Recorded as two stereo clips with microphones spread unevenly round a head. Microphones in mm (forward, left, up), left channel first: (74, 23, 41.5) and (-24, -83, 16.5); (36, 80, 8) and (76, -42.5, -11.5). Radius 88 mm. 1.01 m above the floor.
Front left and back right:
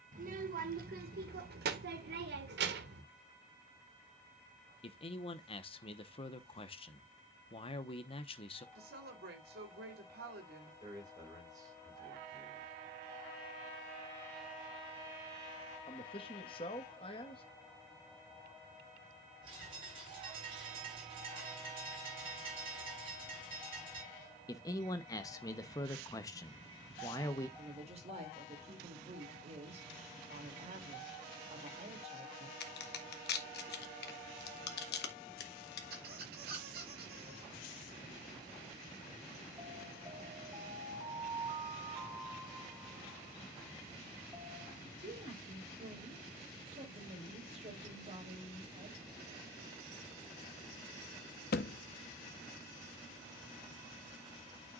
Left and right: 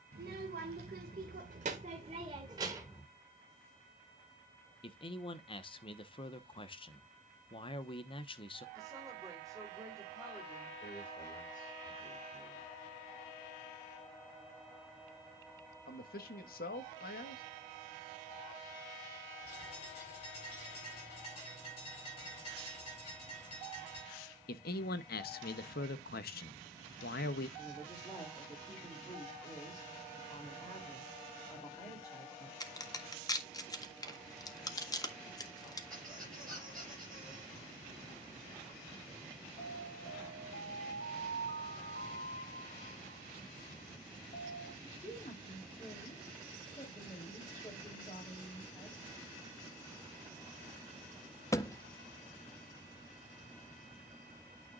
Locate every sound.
0.1 s a child speaking: 105° right, 2.5 m; by 3.0 s 150° right, 1.9 m
4.8 s a man speaking: 80° left, 0.9 m
8.8 s a woman speaking: 145° right, 3.5 m
10.8 s a man speaking: 155° left, 4 m
15.9 s a man speaking: 110° left, 1.4 m
19.4 s a bird: 170° left, 6.5 m
24.5 s a man speaking: 120° left, 0.8 m
27.6 s a woman speaking: straight behind, 2.5 m
32.6 s a crack: 45° left, 1.6 m
35.9 s a squeak: 170° right, 4.5 m
39.6 s an alarm: 155° left, 4.5 m
44.8 s a woman speaking: 175° left, 5.5 m
51.5 s a thud: 45° left, 0.7 m